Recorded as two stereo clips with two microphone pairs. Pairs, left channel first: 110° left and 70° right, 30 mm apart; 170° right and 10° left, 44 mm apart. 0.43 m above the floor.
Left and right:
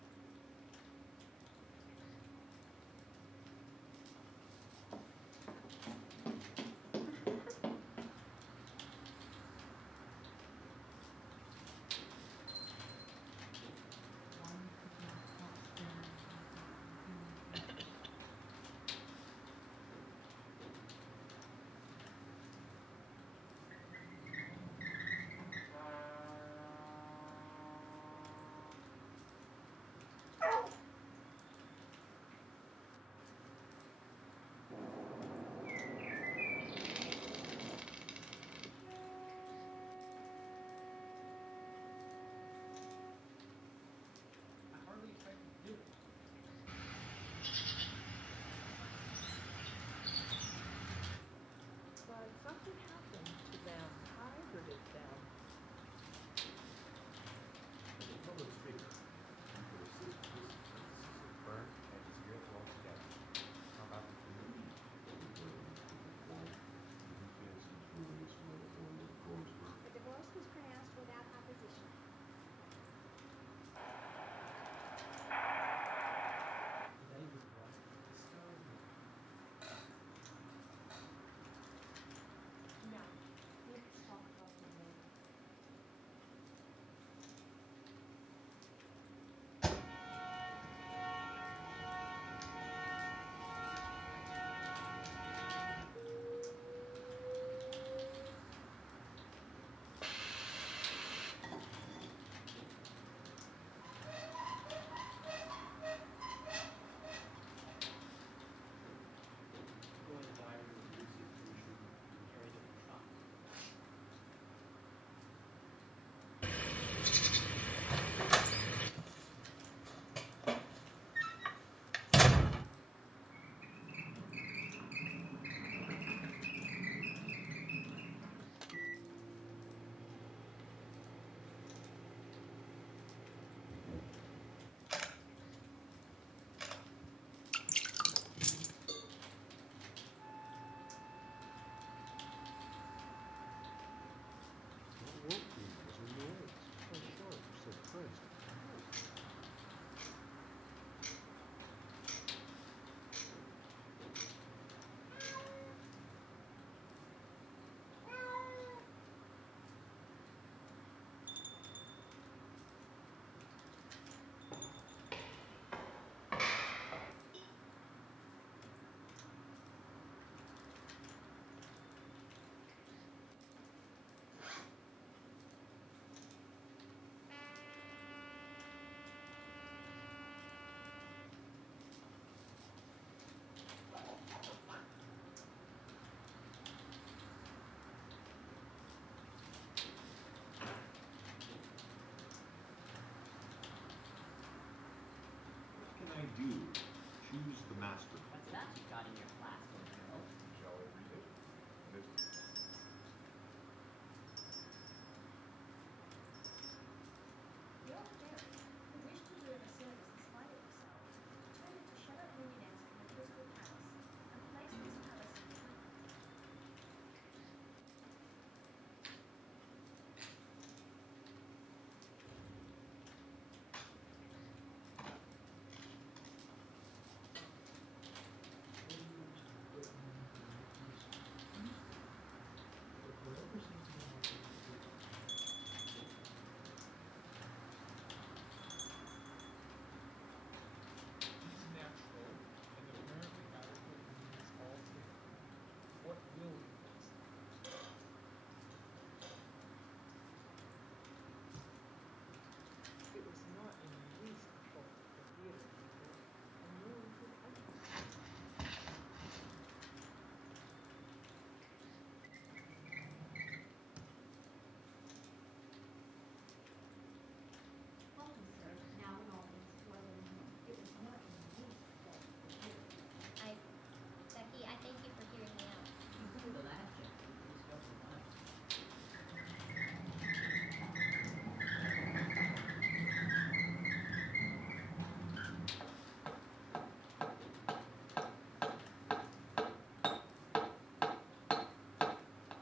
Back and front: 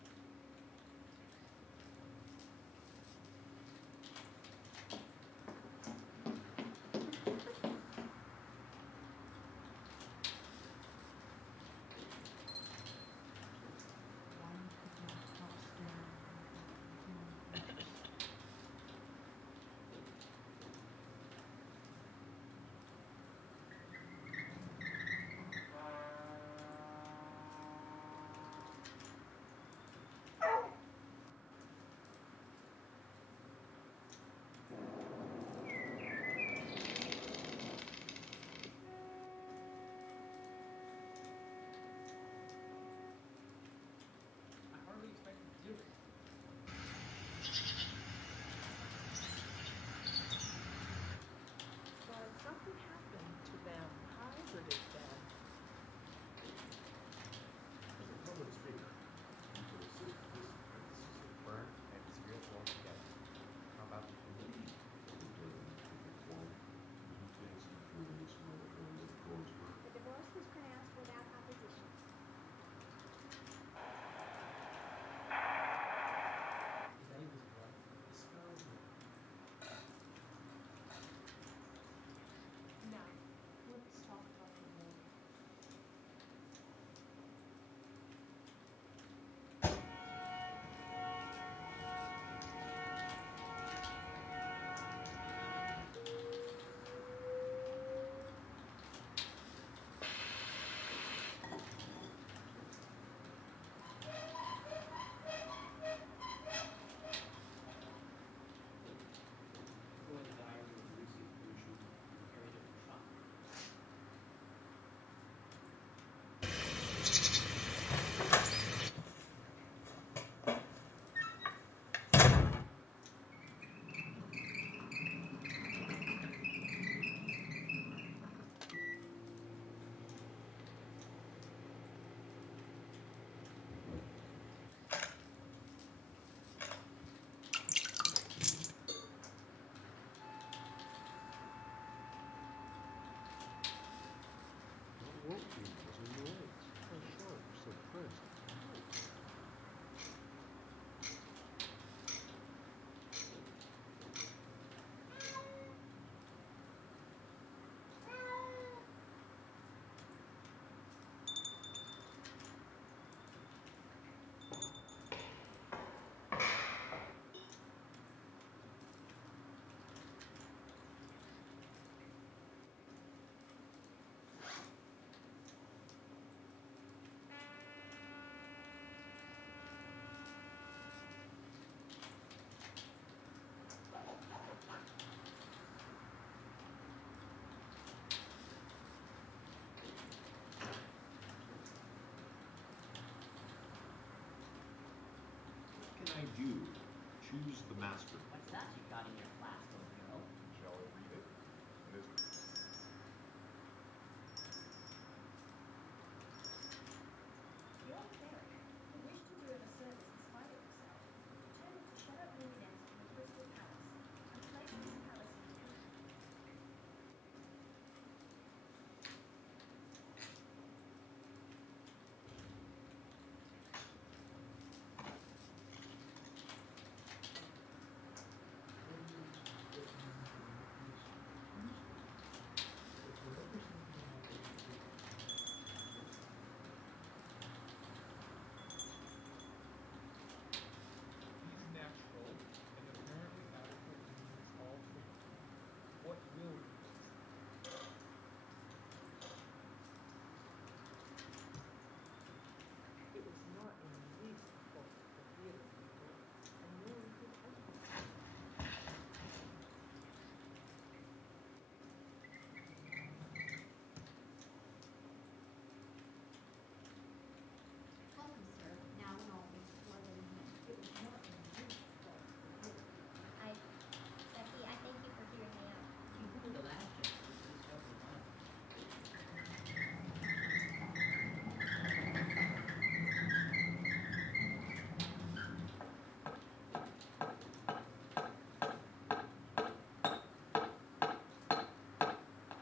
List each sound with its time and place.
4.9 s running footsteps: 140° left, 1.9 m; by 8.1 s 120° left, 4.5 m
7.1 s laughter: 60° left, 1.1 m
12.5 s a bell: 85° right, 10 m
14.3 s a woman speaking: 105° left, 3 m
17.5 s a cough: straight ahead, 1.3 m
23.7 s a squeak: 115° left, 3 m
25.7 s a trumpet: 130° left, 4 m
30.4 s a dog barking: 120° left, 5 m
34.7 s a bird: 105° right, 4 m
36.8 s frying: 110° right, 1.3 m
38.8 s a flute: 165° left, 1.4 m
44.7 s a man speaking: 75° right, 3 m
46.7 s a bird: 105° left, 3 m
52.1 s a woman speaking: 110° left, 1.2 m
58.0 s a man speaking: 125° left, 5 m
61.5 s a man speaking: 90° left, 1.5 m
64.2 s a man speaking: 85° right, 9 m
69.8 s a woman speaking: 10° left, 1.0 m
73.8 s an explosion: 95° left, 1.4 m
77.0 s a man speaking: 75° right, 6 m
79.4 s a dropped coin: 125° right, 6 m
82.8 s a woman speaking: 100° left, 3.5 m
89.6 s an alarm: straight behind, 3.5 m
96.0 s an alarm: 150° right, 2.5 m
100.0 s a hiss: 130° right, 2 m
101.4 s dishes clattering: 145° right, 1.7 m
103.8 s a squeak: 115° right, 0.7 m
110.0 s a man speaking: 105° right, 9 m
113.5 s tearing paper: 90° right, 5 m
116.4 s a bird: 90° left, 0.8 m
117.9 s a dog barking: 170° right, 0.5 m
123.3 s a squeak: 65° right, 1.8 m
128.6 s a microwave: 25° right, 0.5 m
133.7 s a camera shutter: 150° right, 1.7 m
137.5 s dripping: 80° left, 0.5 m
138.9 s a cowbell: 70° left, 4 m
140.2 s a flute: 35° right, 2.5 m
145.0 s a man speaking: 10° right, 0.7 m
148.9 s ticking: 80° left, 4.5 m
155.1 s a cat meowing: 135° left, 2.5 m
161.3 s a bell: 95° right, 0.5 m
164.5 s footsteps: 155° left, 3 m; by 167.1 s 175° right, 3 m
167.3 s a cowbell: 125° right, 5.5 m
174.3 s a zipper: 105° right, 6 m
177.3 s a trumpet: 170° left, 1.4 m
183.9 s a zipper: 115° right, 5.5 m
190.6 s a gunshot: 105° left, 0.6 m
195.8 s a man speaking: 105° left, 4 m
198.3 s a man speaking: 135° left, 3 m
200.5 s a man speaking: 55° right, 2 m
202.2 s a doorbell: 100° left, 2.0 m
207.8 s a man speaking: 130° right, 3 m
214.7 s a piano: 75° left, 4 m
219.0 s a camera shutter: 110° right, 3.5 m
222.3 s an explosion: 60° right, 3 m
223.7 s a crack: 155° left, 3.5 m
227.3 s a snare drum: 100° left, 4 m
228.8 s a man speaking: 125° right, 6 m
235.3 s a bell: 60° left, 2 m
241.4 s a man speaking: 130° right, 1.7 m
247.4 s a dropped coin: 95° right, 4.5 m
251.3 s a crack: 70° right, 5.5 m
253.1 s a woman speaking: 45° left, 1.5 m
257.7 s scissors: 135° right, 2 m
262.2 s a squeak: 45° right, 1.3 m
263.7 s a crack: 25° right, 1.7 m
268.2 s a woman speaking: 85° right, 4.5 m
270.7 s a woman speaking: 115° right, 6.5 m
273.4 s a woman speaking: 40° left, 2.5 m
276.1 s a man speaking: 90° right, 5.5 m
279.1 s a squeak: 115° left, 2.5 m
285.8 s hammering: 160° left, 2.5 m